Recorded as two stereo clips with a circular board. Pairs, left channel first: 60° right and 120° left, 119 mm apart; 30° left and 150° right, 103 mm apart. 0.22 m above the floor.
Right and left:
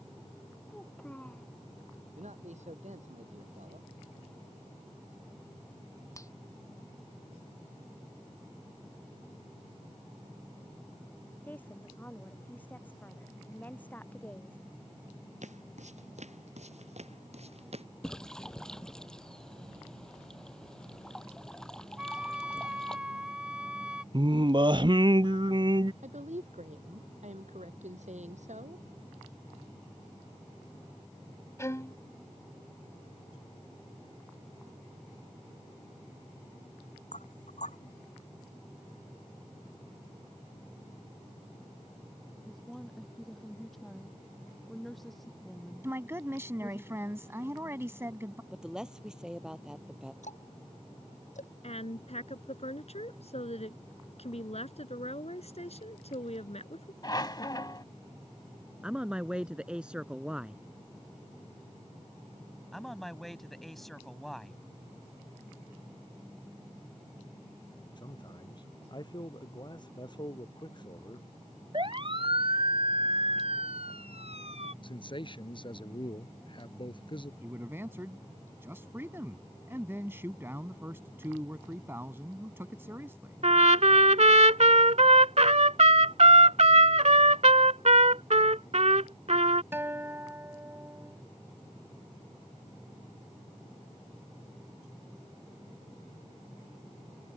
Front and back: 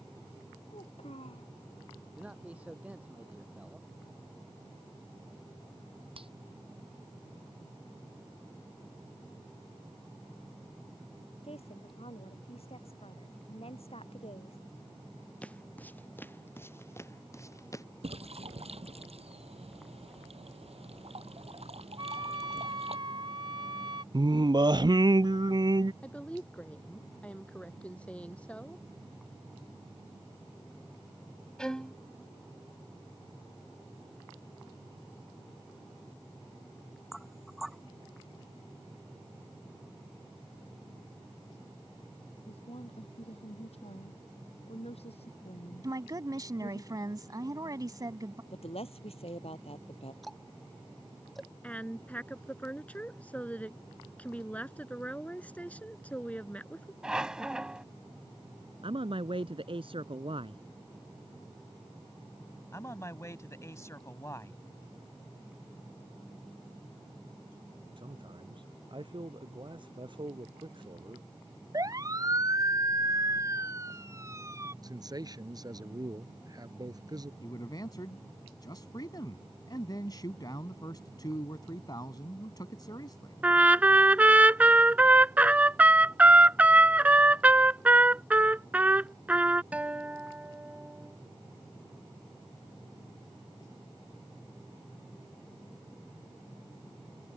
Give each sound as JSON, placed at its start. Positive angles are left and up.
{"t": 0.7, "sound": "a child speaking", "azimuth_deg": 20}
{"t": 2.1, "sound": "a man speaking", "azimuth_deg": 135}
{"t": 6.2, "sound": "a finger snap", "azimuth_deg": -125}
{"t": 11.4, "sound": "a woman speaking", "azimuth_deg": 15}
{"t": 15.4, "sound": "footsteps", "azimuth_deg": 110}
{"t": 18.0, "sound": "a splash", "azimuth_deg": -145}
{"t": 22.0, "sound": "a trumpet", "azimuth_deg": -160}
{"t": 24.1, "sound": "singing", "azimuth_deg": 170}
{"t": 26.0, "sound": "a woman speaking", "azimuth_deg": 110}
{"t": 31.6, "sound": "a violin", "azimuth_deg": -40}
{"t": 37.1, "sound": "knocking", "azimuth_deg": -65}
{"t": 42.5, "sound": "a woman speaking", "azimuth_deg": 30}
{"t": 45.8, "sound": "a woman speaking", "azimuth_deg": 180}
{"t": 48.5, "sound": "a woman speaking", "azimuth_deg": 35}
{"t": 50.2, "sound": "ticking", "azimuth_deg": -60}
{"t": 51.6, "sound": "a woman speaking", "azimuth_deg": -45}
{"t": 57.0, "sound": "a squeak", "azimuth_deg": -75}
{"t": 58.8, "sound": "a man speaking", "azimuth_deg": -160}
{"t": 62.7, "sound": "a man speaking", "azimuth_deg": 25}
{"t": 68.0, "sound": "a man speaking", "azimuth_deg": -110}
{"t": 71.7, "sound": "a siren", "azimuth_deg": 160}
{"t": 74.8, "sound": "a man speaking", "azimuth_deg": -105}
{"t": 77.4, "sound": "a man speaking", "azimuth_deg": 55}
{"t": 83.4, "sound": "a trumpet", "azimuth_deg": 135}
{"t": 89.7, "sound": "a guitar", "azimuth_deg": 155}